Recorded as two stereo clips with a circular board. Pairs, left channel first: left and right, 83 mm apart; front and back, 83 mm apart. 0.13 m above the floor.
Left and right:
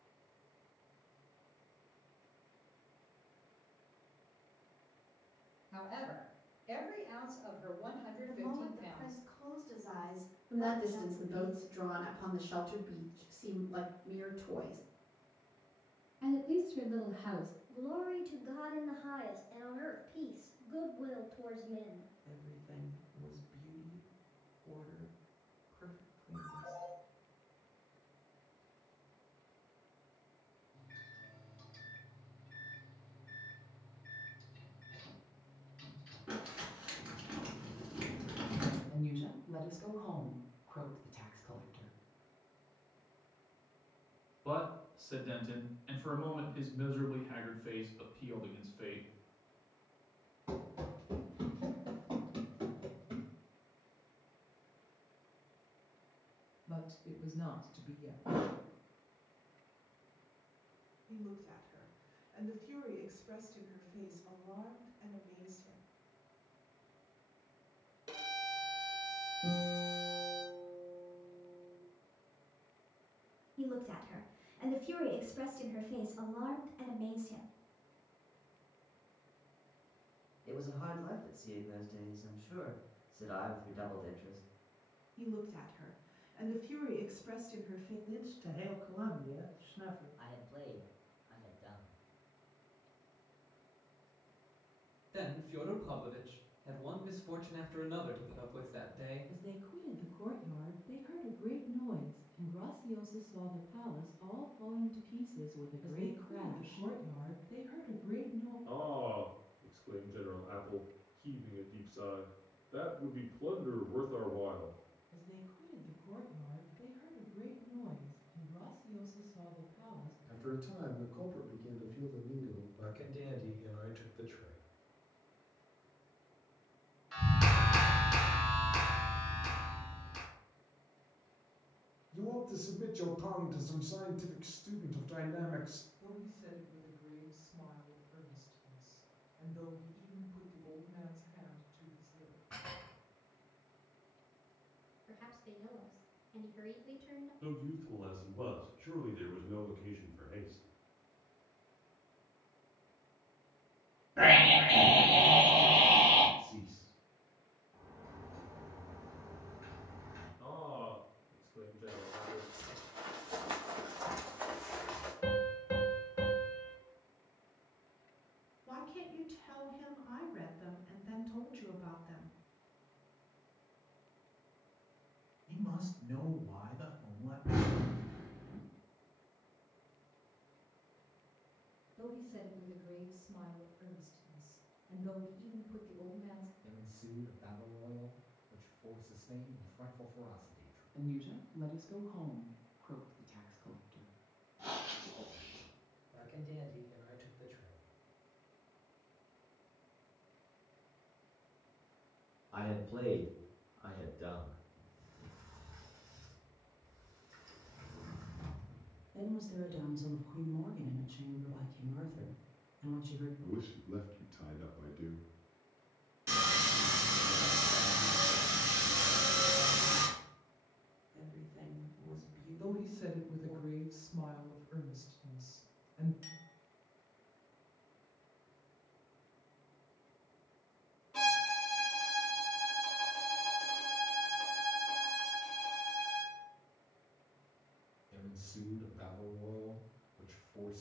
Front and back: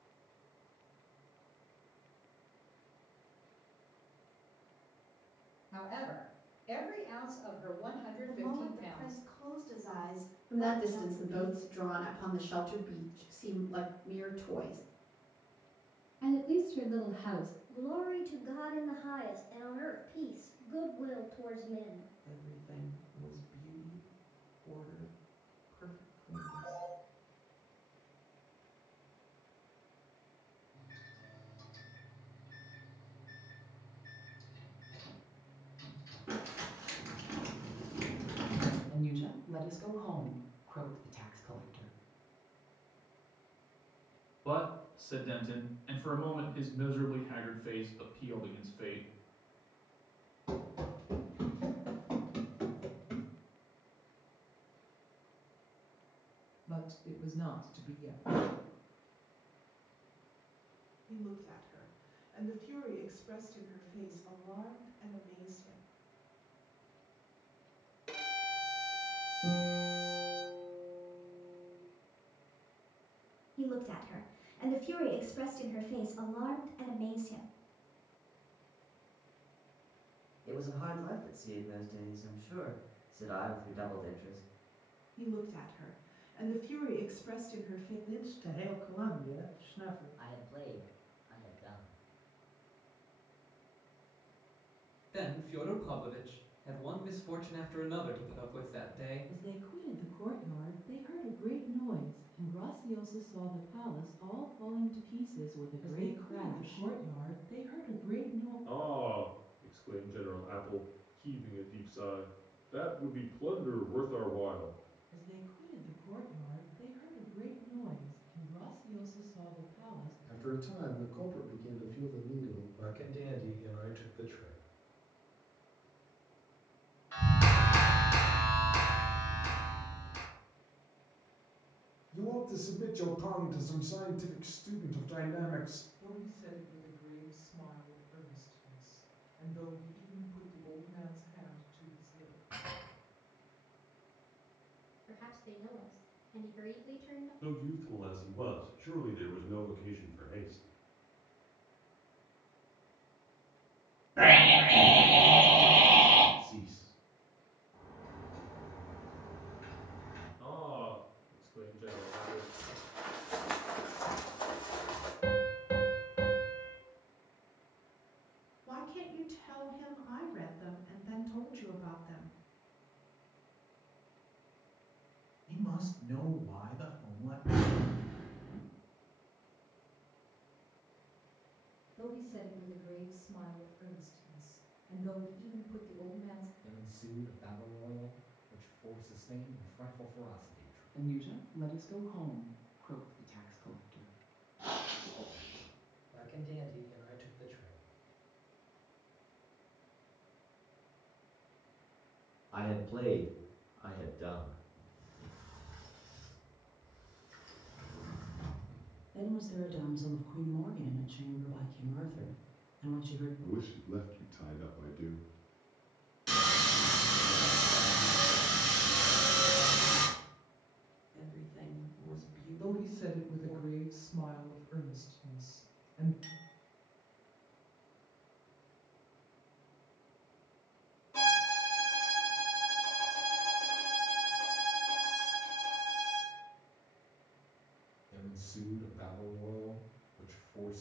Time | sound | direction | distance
5.7 | a woman speaking | 5° right | 1.8 m
8.3 | a woman speaking | 70° right | 1.9 m
10.5 | a woman speaking | 105° right | 1.7 m
16.2 | a woman speaking | 25° right | 1.1 m
17.7 | a woman speaking | 15° right | 1.1 m
22.2 | a woman speaking | 15° right | 1.4 m
26.3 | a ringtone | 95° right | 1.9 m
30.7 | a microwave | 15° left | 1.2 m
36.3 | crumpling | 145° right | 1.9 m
38.9 | a woman speaking | 125° left | 1.1 m
44.5 | a man speaking | 20° right | 1.5 m
50.5 | running footsteps | 145° right | 1.1 m
56.7 | a woman speaking | 45° left | 1.4 m
58.2 | a thud | 70° right | 1.4 m
61.1 | a woman speaking | 100° right | 1.9 m
68.1 | a violin | 80° right | 0.5 m
69.4 | a guitar | 80° right | 1.7 m
73.6 | a woman speaking | 55° right | 1.2 m
80.5 | a man speaking | 150° left | 1.7 m
85.2 | a woman speaking | 40° right | 1.1 m
88.1 | a man speaking | 55° right | 1.2 m
90.2 | a man speaking | 150° right | 1.8 m
95.1 | a man speaking | 80° right | 1.9 m
99.3 | a woman speaking | 40° left | 1.4 m
105.8 | a woman speaking | 140° left | 1.2 m
108.7 | a man speaking | 100° right | 1.6 m
115.1 | a woman speaking | 95° left | 1.4 m
120.2 | a man speaking | 30° right | 1.7 m
122.8 | a man speaking | straight behind | 1.7 m
127.1 | a clap | 10° left | 1.0 m
132.1 | a man speaking | 10° right | 1.5 m
136.0 | a woman speaking | 75° right | 1.8 m
142.5 | dishes clattering | 155° left | 0.8 m
145.1 | a woman speaking | 10° left | 1.5 m
147.4 | a man speaking | 35° right | 1.5 m
154.2 | a scream | 145° right | 1.7 m
156.4 | a man speaking | 90° right | 1.9 m
157.7 | a sliding door | 45° right | 0.9 m
160.4 | a man speaking | 90° left | 1.2 m
161.9 | running footsteps | 115° right | 1.8 m
165.2 | a piano | 45° left | 0.6 m
168.7 | a woman speaking | 25° left | 1.7 m
175.5 | a man speaking | 60° right | 1.7 m
177.4 | an explosion | 95° right | 1.8 m
182.0 | a woman speaking | 40° right | 1.8 m
186.6 | a man speaking | 110° right | 1.4 m
190.9 | a woman speaking | 45° right | 1.1 m
194.6 | breathing | 130° right | 0.8 m
196.1 | a man speaking | 75° right | 1.8 m
202.5 | a man speaking | 130° right | 1.2 m
204.8 | a sliding door | 115° right | 1.3 m
209.1 | a woman speaking | 115° right | 1.5 m
213.4 | a man speaking | 30° right | 1.0 m
216.3 | sawing | 85° right | 1.1 m
221.1 | a woman speaking | 110° right | 1.9 m
222.6 | a woman speaking | straight ahead | 1.3 m
226.2 | a clink | 115° right | 1.1 m
231.1 | a violin | 10° left | 0.8 m
238.1 | a man speaking | 15° right | 1.4 m